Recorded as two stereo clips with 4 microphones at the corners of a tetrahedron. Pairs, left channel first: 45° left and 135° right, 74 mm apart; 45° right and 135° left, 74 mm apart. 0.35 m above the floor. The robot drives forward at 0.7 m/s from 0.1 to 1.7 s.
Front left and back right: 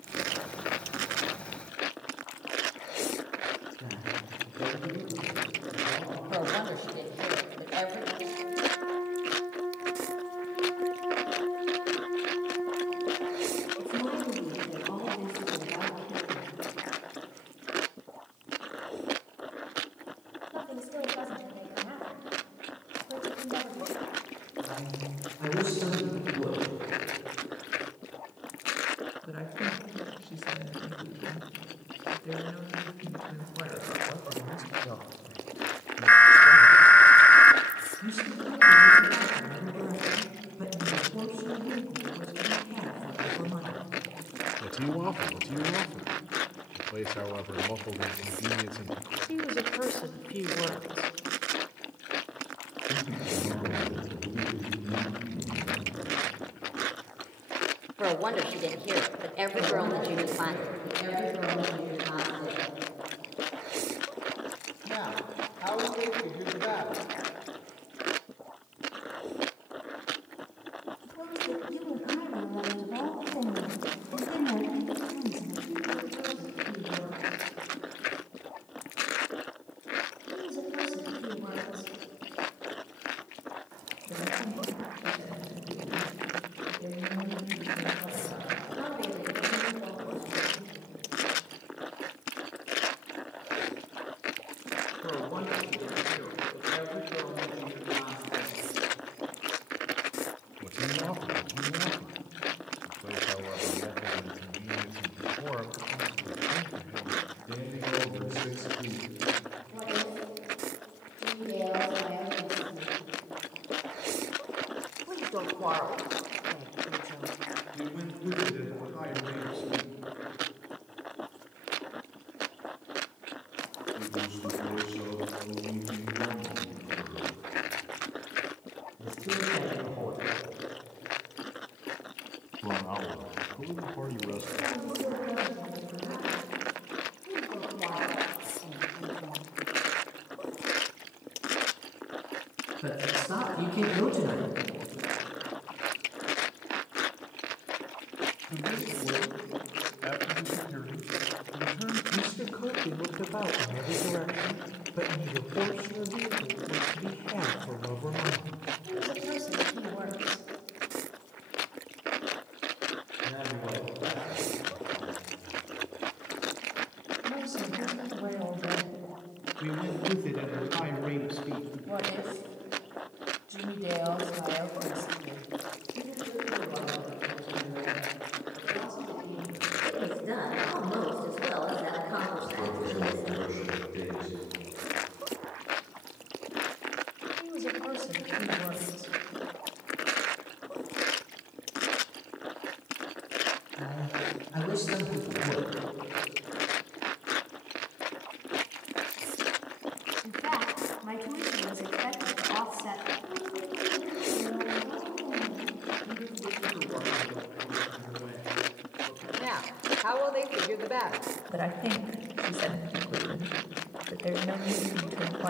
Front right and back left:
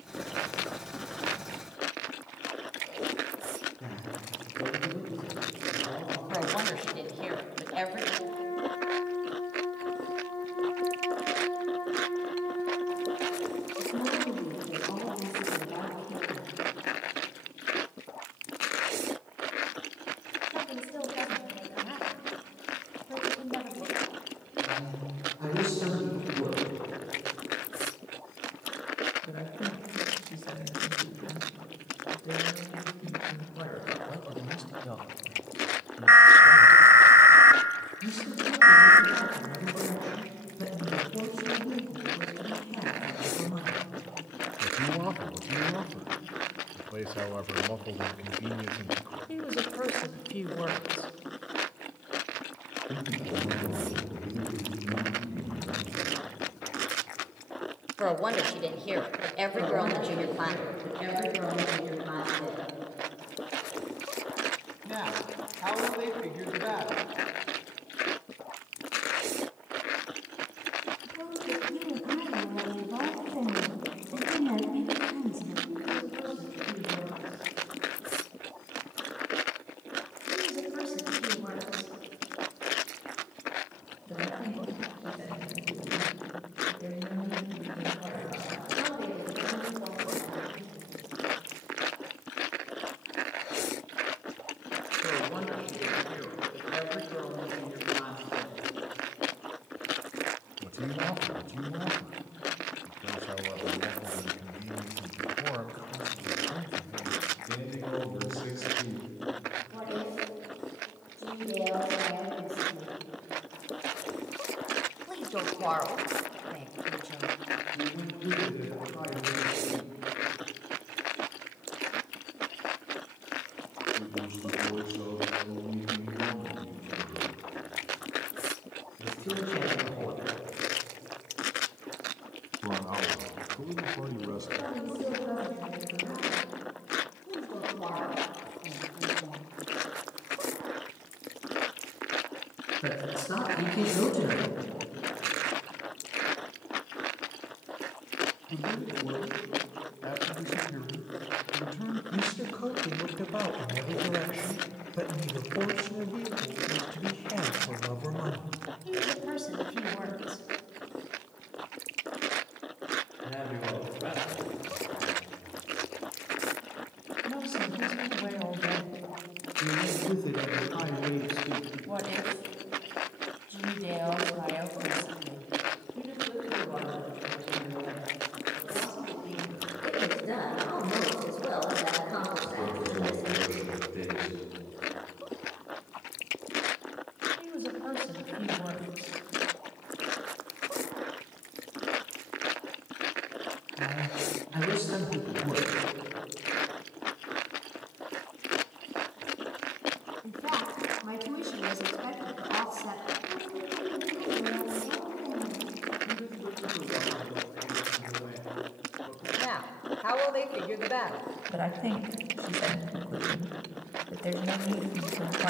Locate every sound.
3.8 s a man speaking: 130° right, 5.5 m
6.3 s a woman speaking: 145° right, 2 m
8.2 s a flute: 60° right, 3 m
13.8 s a woman speaking: 25° right, 7.5 m
20.5 s a woman speaking: 105° right, 2.5 m
24.6 s a man speaking: 170° left, 10 m
29.2 s a woman speaking: 50° right, 3.5 m
34.1 s a man speaking: 30° left, 1.6 m
36.1 s an alarm: 110° left, 0.7 m
38.0 s a man speaking: 80° right, 4 m
44.6 s a man speaking: 115° left, 0.9 m
49.3 s a woman speaking: 5° right, 0.9 m
52.9 s a man speaking: 145° left, 6.5 m
58.0 s a woman speaking: 160° right, 1.2 m
59.5 s a woman speaking: 160° right, 4.5 m
64.8 s a woman speaking: 65° left, 2.5 m
71.0 s a woman speaking: 85° left, 2.5 m
75.7 s a woman speaking: 160° left, 5.5 m
80.3 s a woman speaking: 125° right, 4.5 m
84.1 s a woman speaking: 160° right, 5.5 m
88.7 s a woman speaking: 165° left, 7.5 m
95.0 s a woman speaking: 25° left, 4 m
100.6 s a man speaking: 165° left, 1.4 m
107.5 s a man speaking: 85° right, 5 m
109.7 s a woman speaking: 175° left, 8.5 m
115.1 s a woman speaking: 140° right, 1.6 m
117.7 s a man speaking: 50° right, 5.5 m
124.0 s a man speaking: 140° left, 5.5 m
129.0 s a man speaking: 100° right, 3.5 m
132.6 s a man speaking: 115° left, 2 m
134.6 s a woman speaking: 105° right, 6 m
137.3 s a woman speaking: 10° right, 10 m
142.8 s a man speaking: 90° right, 3.5 m
148.5 s a man speaking: 20° right, 1.9 m
152.1 s a man speaking: 25° left, 1.3 m
158.8 s a woman speaking: 145° right, 2.5 m
163.2 s a man speaking: 115° right, 5 m
167.3 s a woman speaking: 120° right, 2.5 m
169.6 s a man speaking: 60° right, 3 m
171.9 s a woman speaking: 170° right, 2 m
175.9 s a woman speaking: 145° right, 8 m
179.8 s a woman speaking: 80° right, 5 m
182.4 s a man speaking: 175° right, 7.5 m
187.4 s a woman speaking: 170° right, 2 m
193.8 s a man speaking: 85° left, 2.5 m
200.2 s a woman speaking: 165° left, 2.5 m
203.2 s a woman speaking: 165° right, 9.5 m
206.1 s a woman speaking: 75° right, 4.5 m
209.4 s a woman speaking: 90° right, 1.3 m
211.5 s a woman speaking: 175° left, 1.8 m